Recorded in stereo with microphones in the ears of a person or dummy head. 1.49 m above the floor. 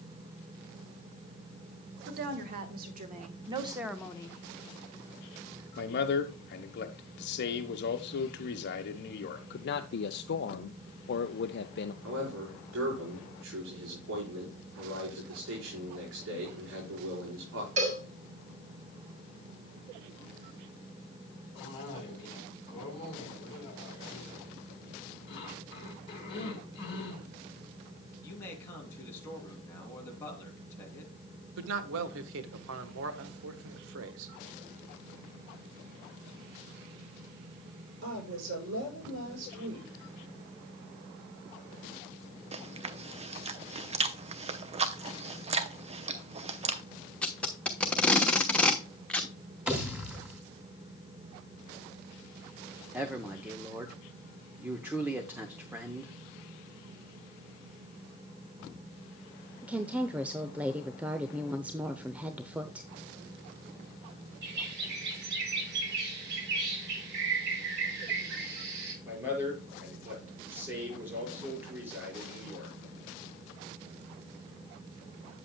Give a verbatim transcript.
Put down your hat, Mister Germain. No ceremony. My mother, I neglected to say, was also to reside in New York. Could not be a storm, or it would have been. However, Durbin, true to his appointment, arrived at the station the next day and had the will in his pocket. You may come to the storeroom now, or the butler can take it. Could not well have hit upon a more unfortunate phrase. I was eleven last week. Ever, my dear lord, you are truly attached friend. The cantankerous old lady regarded me once more from head to foot. My mother, I neglected to say, was also to reside in New York.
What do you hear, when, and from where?
2.0 s a woman speaking: 50° right (ahead or behind), 2.5 m; by 4.4 s 35° left (ahead or behind), 0.9 m
5.8 s a man speaking: 65° left (ahead or behind), 0.9 m
9.5 s a man speaking: 60° left (ahead or behind), 0.5 m
12.0 s a man speaking: 90° right, 4 m
17.8 s a cowbell: 30° right (ahead or behind), 2.5 m
21.6 s a cough: 20° left (ahead or behind), 4.5 m
28.2 s a man speaking: 5° left (ahead or behind), 3 m
31.6 s a man speaking: 70° right (ahead or behind), 1.2 m
38.0 s a woman speaking: 85° right, 5.5 m
42.5 s chewing: 20° right (ahead or behind), 0.7 m
47.2 s tape being pulled: 15° left (ahead or behind), 1.0 m
49.7 s a pop: centre (ahead or behind), 2.5 m
52.9 s a man speaking: 5° right (ahead or behind), 0.7 m
59.6 s a woman speaking: 15° right (ahead or behind), 0.5 m
64.4 s a bird: 75° right (ahead or behind), 5 m
69.0 s a man speaking: 20° right (ahead or behind), 5 m